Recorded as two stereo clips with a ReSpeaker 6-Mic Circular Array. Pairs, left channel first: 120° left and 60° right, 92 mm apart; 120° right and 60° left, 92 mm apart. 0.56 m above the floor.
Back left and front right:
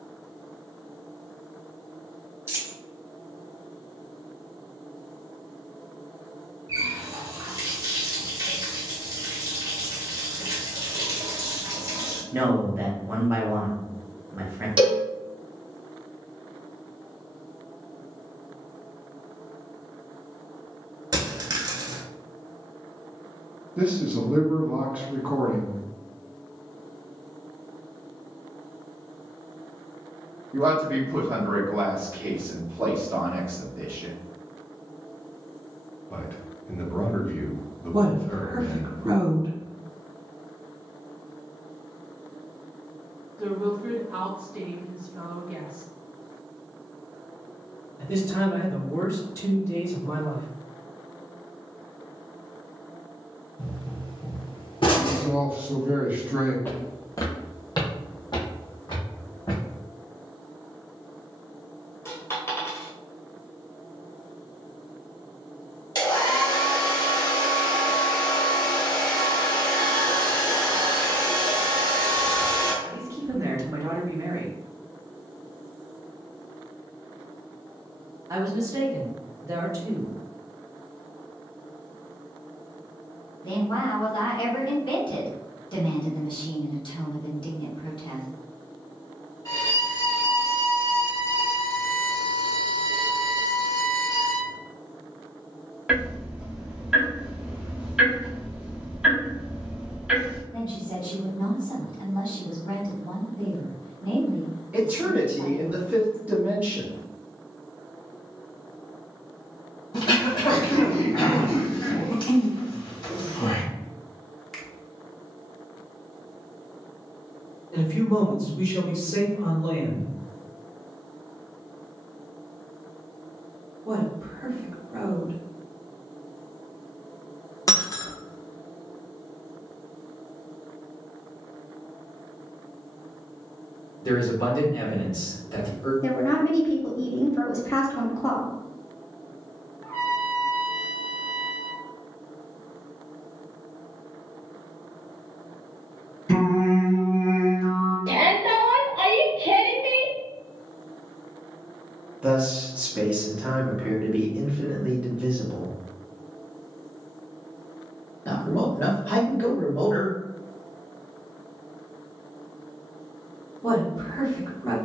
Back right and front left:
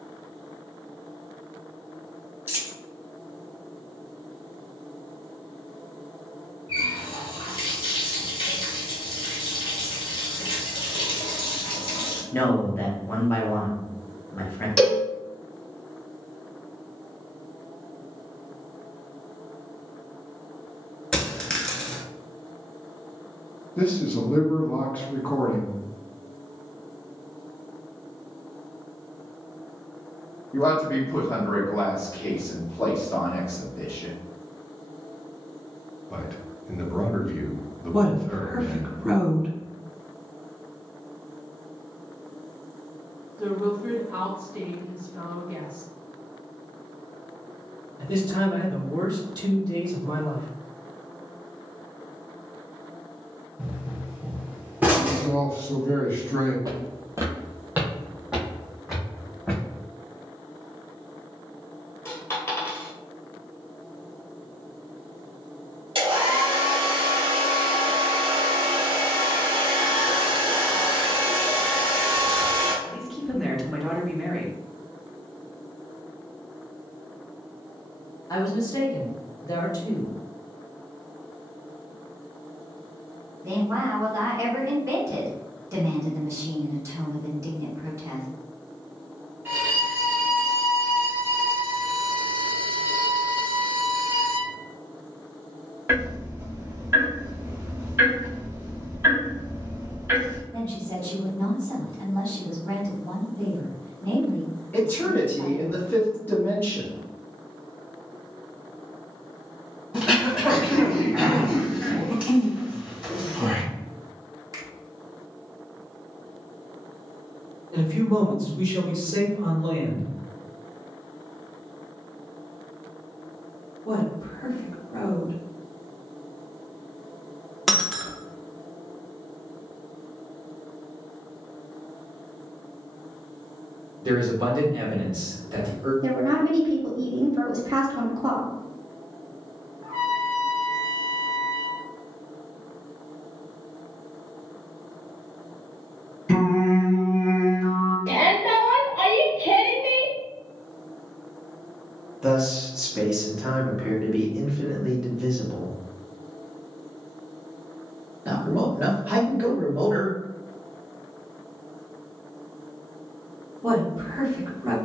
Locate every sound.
2.5 s a dropped coin: straight ahead, 1.0 m
6.7 s a running tap: 105° right, 1.1 m
12.3 s a man speaking: 80° right, 0.7 m
14.8 s a cowbell: 35° right, 0.9 m
21.1 s a dropped coin: 40° right, 0.7 m
23.8 s a man speaking: 95° right, 0.7 m
30.5 s a man speaking: 90° right, 0.8 m
36.1 s a man speaking: 160° left, 0.6 m
37.9 s a woman speaking: 25° right, 1.4 m
43.4 s a woman speaking: straight ahead, 1.3 m
48.0 s a man speaking: 75° left, 1.2 m
53.6 s a pop: 130° left, 0.7 m
55.0 s a man speaking: 100° right, 0.8 m
56.6 s footsteps: 65° left, 0.7 m; by 59.6 s 150° left, 1.6 m
62.0 s a dropped coin: 175° left, 1.1 m
66.0 s a hair dryer: 80° left, 1.0 m
72.8 s a man speaking: 30° right, 0.8 m
78.3 s a woman speaking: 95° right, 0.9 m
83.4 s a woman speaking: 110° left, 1.2 m
89.5 s a violin: 120° left, 1.2 m
95.9 s ticking: 15° left, 0.7 m
100.5 s a woman speaking: 100° left, 1.7 m
104.7 s a woman speaking: 100° right, 0.9 m
109.9 s throat clearing: 140° left, 1.7 m
114.5 s a finger snap: 35° left, 0.8 m
117.7 s a man speaking: 90° left, 1.6 m
123.8 s a woman speaking: 105° right, 1.0 m
127.7 s breaking glass: 150° left, 0.5 m
134.0 s a man speaking: 85° left, 1.2 m
136.0 s a woman speaking: 75° left, 0.8 m
139.8 s a trumpet: 60° left, 0.9 m
146.3 s singing: 160° left, 1.5 m
148.1 s a shout: 65° right, 0.9 m
152.2 s a man speaking: 15° right, 0.8 m
158.2 s a man speaking: 105° left, 1.1 m
163.6 s a woman speaking: 100° left, 1.4 m